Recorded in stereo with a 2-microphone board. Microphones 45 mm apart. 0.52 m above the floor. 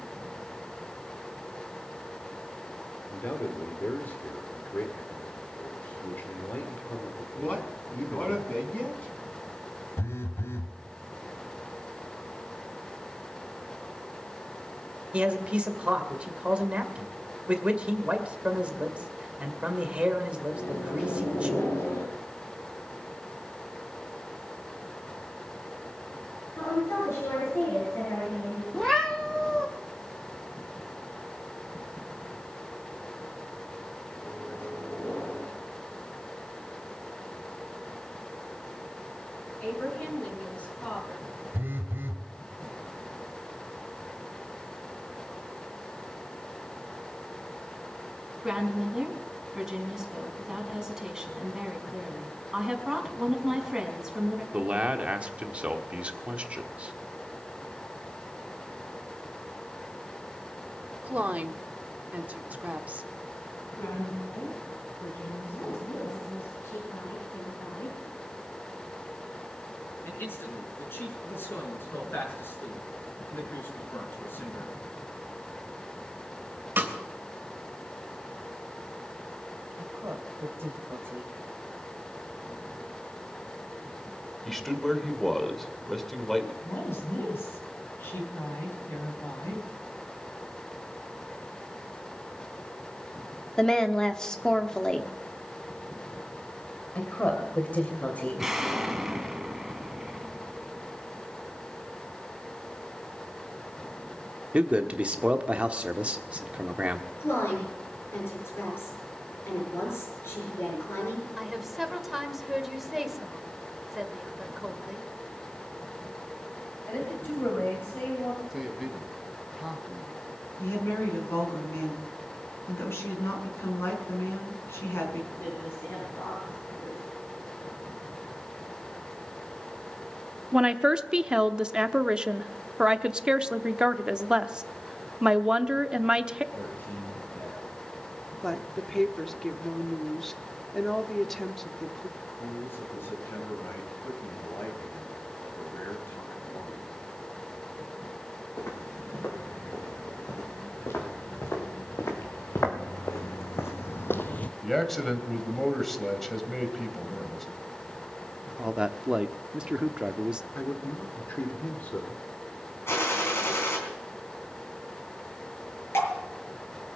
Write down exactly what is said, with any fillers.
Undoubtedly, there is here a great economic force which enlightened public opinion. What? You got to bed yet? He has a piece of cloth which he calls a napkin, with which he wipes from his lips, and from the hair on his lips the greasy dew. How unselfish you are to say this, said D'Artagnan. Abraham Lincoln's father. Grandmother, Virginia spoke without hesitation and very clearly. I have brought one of my friends from the... The lad asked himself these questions. Klein, answered Scraps. Grandmother, Virginia spoke. Chief Knight, King Knight. And instantly the chief of the Scots fell fast asleep, and the goose was burnt to a cinder. Cook with difficulty. He stood where he was, resting lightly. What is this? She cried, terrified. The man laughed scornfully. I crook with difficulty. Too good to be spoilt by house service, said Colonel Graham. Climb, answered Scraps. And at once she began climbing. I have several times heard you say so, said the other coldly. And if it do remain, say what? Say a bit confident. He had married a vulgar man, and though she had not become like the man, she had become. When I first beheld this apparition, for I could scarcely regard it as less, my wonder and my terror. But the papers give no news, and all the attempts of the police. Cools of the September night quickened the life in him like a rare tonic wine. The accident with the motor sledge has made people nervous. All that flight, Mister Hoopdriver was... I would not have treated him so.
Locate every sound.
3.1 s a man speaking: 50° left (ahead or behind), 1.6 m
7.3 s a man speaking: 30° left (ahead or behind), 4.5 m
10.0 s a phone buzzing: 80° left, 1.3 m
15.1 s a man speaking: 25° right (ahead or behind), 2.0 m
20.5 s a microwave: 80° left, 5.5 m
26.6 s a woman speaking: 80° left, 7.5 m
28.7 s a cat meowing: 15° left (ahead or behind), 2.5 m
34.2 s a microwave: 55° left (ahead or behind), 4.5 m
39.6 s a woman speaking: 35° left (ahead or behind), 4 m
41.5 s a phone buzzing: 55° right (ahead or behind), 1.3 m
48.4 s a woman speaking: 15° right (ahead or behind), 4.5 m
54.5 s a man speaking: 30° right (ahead or behind), 1.4 m
61.0 s a woman speaking: 35° right (ahead or behind), 0.9 m
63.8 s a woman speaking: 70° left (ahead or behind), 5 m
65.5 s a woman speaking: 80° left, 5.5 m
70.0 s a man speaking: 60° left (ahead or behind), 5 m
76.8 s a snare drum: 50° right (ahead or behind), 3 m
79.8 s a woman speaking: 65° right (ahead or behind), 1.7 m
84.5 s a man speaking: 5° left (ahead or behind), 2.0 m
86.6 s a woman speaking: 65° left (ahead or behind), 4.5 m
93.6 s a woman speaking: 15° left (ahead or behind), 1.0 m
97.0 s a woman speaking: 40° left (ahead or behind), 2.5 m
98.4 s an explosion: 10° right (ahead or behind), 1.8 m
104.5 s a man speaking: 30° right (ahead or behind), 1.1 m
107.2 s a woman speaking: 70° left (ahead or behind), 7 m
111.4 s a woman speaking: 5° right (ahead or behind), 1.8 m
116.9 s a woman speaking: 55° left (ahead or behind), 3 m
118.5 s a man speaking: 5° right (ahead or behind), 4.5 m
120.6 s a woman speaking: 75° left (ahead or behind), 5 m
125.4 s a man speaking: 80° left, 7 m
130.5 s a woman speaking: 20° right (ahead or behind), 0.7 m
136.5 s a man speaking: 50° left (ahead or behind), 9.5 m
138.4 s a woman speaking: 10° left (ahead or behind), 0.7 m
142.2 s a man speaking: 65° left (ahead or behind), 3.5 m
148.6 s footsteps: 80° left, 8 m; by 154.5 s 30° left (ahead or behind), 0.6 m
154.6 s a man speaking: 5° left (ahead or behind), 2 m
158.5 s a man speaking: 20° right (ahead or behind), 0.6 m
160.6 s a man speaking: 45° left (ahead or behind), 1.4 m
162.9 s a gunshot: 75° left (ahead or behind), 4 m
165.9 s dripping: 80° left, 6.5 m